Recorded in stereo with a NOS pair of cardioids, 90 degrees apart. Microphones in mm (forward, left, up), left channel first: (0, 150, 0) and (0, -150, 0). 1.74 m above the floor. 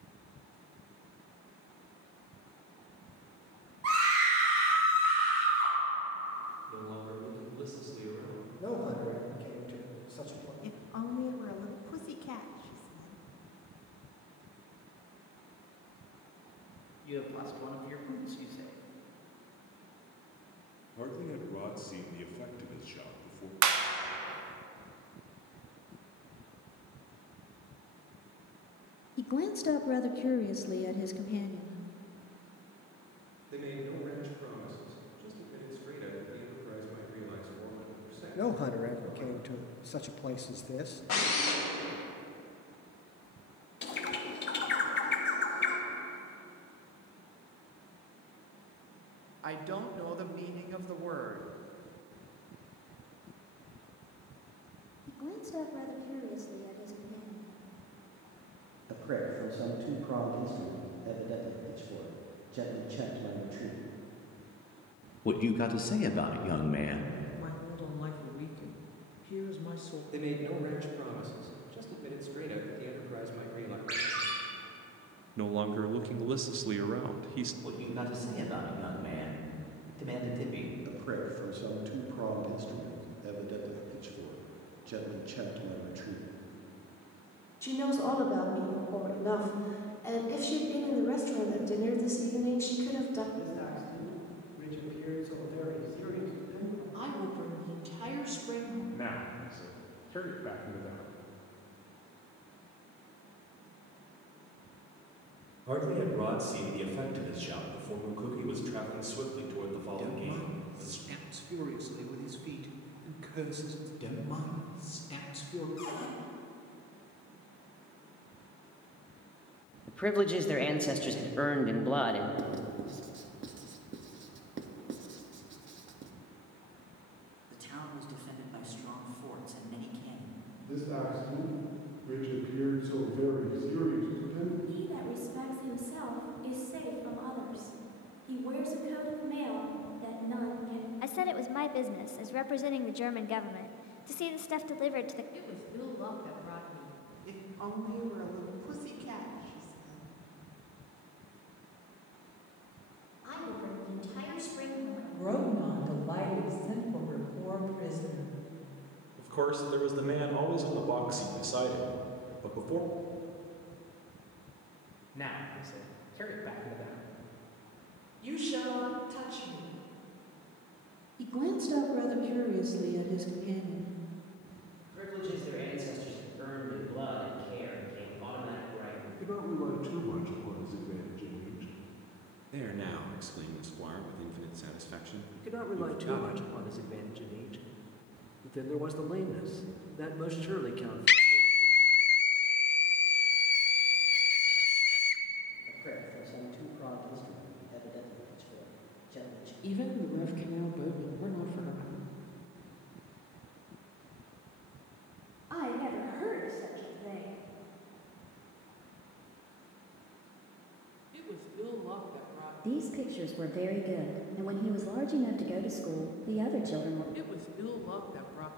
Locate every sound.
3.8 s a scream: 55° right, 1.9 m; by 5.8 s 35° right, 4 m
6.7 s a man speaking: 60° right, 1.6 m
8.6 s a man speaking: 15° left, 2.5 m
10.6 s a woman speaking: 60° left, 0.7 m
17.0 s a man speaking: 45° left, 1.6 m
21.0 s a man speaking: 30° left, 1.1 m
23.6 s a clap: 70° right, 1.0 m
29.2 s a woman speaking: 35° left, 0.6 m
33.5 s a man speaking: 45° right, 1.8 m
38.4 s a man speaking: 35° left, 0.6 m
41.1 s a drill: 60° left, 2.5 m
43.8 s a bird: 40° left, 0.8 m
49.4 s a woman speaking: 45° right, 0.8 m
55.1 s a woman speaking: 10° left, 1.3 m
58.9 s a man speaking: 65° right, 1.0 m
65.2 s a man speaking: 30° left, 0.7 m
67.4 s a woman speaking: 40° left, 0.7 m
70.1 s a man speaking: 25° right, 1.7 m
73.9 s a ringtone: 60° right, 2.5 m
75.4 s a man speaking: 45° right, 0.7 m
77.6 s a man speaking: 20° right, 3 m
80.8 s a man speaking: 60° right, 1.1 m
87.6 s a woman speaking: 10° left, 1.9 m
93.3 s a man speaking: 65° left, 3 m
96.9 s a woman speaking: 20° right, 1.5 m
98.9 s a man speaking: 15° left, 0.9 m
105.7 s a man speaking: 20° right, 2.5 m
110.0 s a man speaking: 35° right, 1.3 m
114.0 s a man speaking: 20° left, 1.8 m
115.8 s a cupboard door: 70° left, 2 m
119.9 s a man speaking: 5° left, 0.8 m
122.4 s writing: 40° right, 0.7 m
127.5 s a man speaking: 45° right, 1.6 m
130.7 s a man speaking: 60° right, 2.5 m
134.7 s a woman speaking: 45° right, 2 m
141.0 s a woman speaking: 65° left, 0.5 m
145.3 s a woman speaking: 65° left, 1.1 m
147.2 s a woman speaking: 55° right, 1.7 m
153.2 s a woman speaking: 55° left, 2.5 m
155.1 s a woman speaking: 10° left, 2.5 m
159.2 s a man speaking: 45° right, 1.5 m
165.1 s a man speaking: 10° left, 1.8 m
168.2 s a woman speaking: 25° right, 3.5 m
171.2 s a woman speaking: 30° right, 1.5 m
174.8 s a man speaking: 20° right, 2.5 m
179.1 s a man speaking: 10° left, 1.3 m
182.5 s a man speaking: 45° right, 0.7 m
185.3 s a man speaking: straight ahead, 1.2 m
191.1 s a scream: 40° left, 0.5 m
195.7 s a man speaking: 30° left, 1.9 m
199.6 s a woman speaking: 25° left, 1.4 m
205.5 s a woman speaking: 10° right, 1.3 m
211.1 s a woman speaking: 20° right, 1.2 m
212.6 s a woman speaking: 10° right, 0.7 m
217.1 s a woman speaking: 45° left, 0.8 m